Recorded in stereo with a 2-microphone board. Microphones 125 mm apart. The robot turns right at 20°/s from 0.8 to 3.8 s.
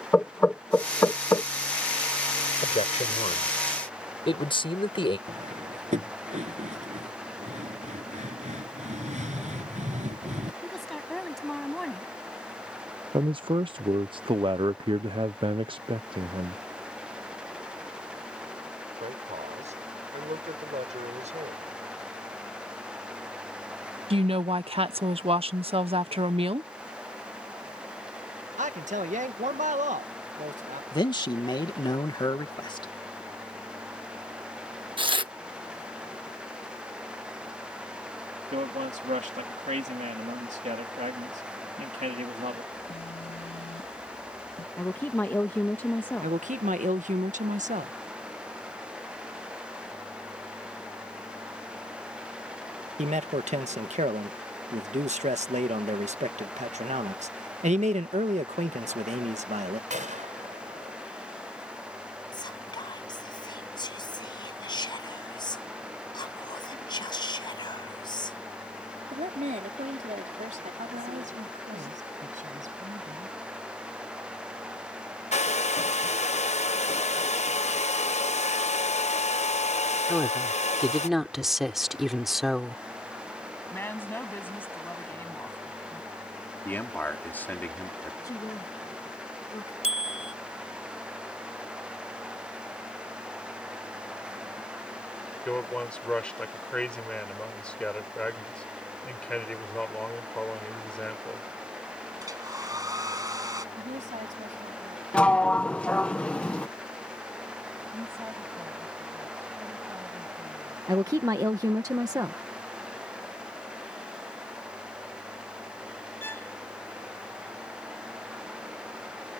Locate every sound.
0.1 s knocking: 15° left (ahead or behind); by 1.5 s 25° left (ahead or behind)
2.6 s a man speaking: 65° left (ahead or behind); by 5.2 s 40° left (ahead or behind)
5.3 s cutlery clinking: 70° right (ahead or behind)
10.6 s a woman speaking: centre (ahead or behind)
13.1 s a man speaking: 45° right (ahead or behind)
19.0 s a man speaking: 70° right (ahead or behind)
24.1 s a woman speaking: 50° right (ahead or behind)
28.6 s a man speaking: 80° right
30.9 s a man speaking: 35° left (ahead or behind)
35.0 s tearing paper: 40° right (ahead or behind)
38.5 s a man speaking: 75° right (ahead or behind)
42.7 s a phone buzzing: 55° left (ahead or behind)
44.8 s a woman speaking: 15° left (ahead or behind)
46.2 s a woman speaking: 85° right
53.0 s a man speaking: 65° right (ahead or behind)
59.9 s a gunshot: 80° right
62.3 s whispering: 35° left (ahead or behind)
69.1 s a woman speaking: 85° right
70.9 s a woman speaking: 85° right
75.3 s a hair dryer: 65° left (ahead or behind)
80.1 s a woman speaking: centre (ahead or behind)
83.7 s a woman speaking: 15° left (ahead or behind)
86.7 s a man speaking: 15° left (ahead or behind)
88.2 s a woman speaking: 30° left (ahead or behind)
89.8 s a bicycle bell: 55° left (ahead or behind)
95.5 s a man speaking: 10° left (ahead or behind)
102.2 s a hair dryer: 30° right (ahead or behind)
103.8 s a woman speaking: 90° right
105.1 s a sliding door: 10° left (ahead or behind)
107.9 s a woman speaking: 20° right (ahead or behind)
110.9 s a woman speaking: 30° right (ahead or behind)
116.2 s a violin: 15° left (ahead or behind)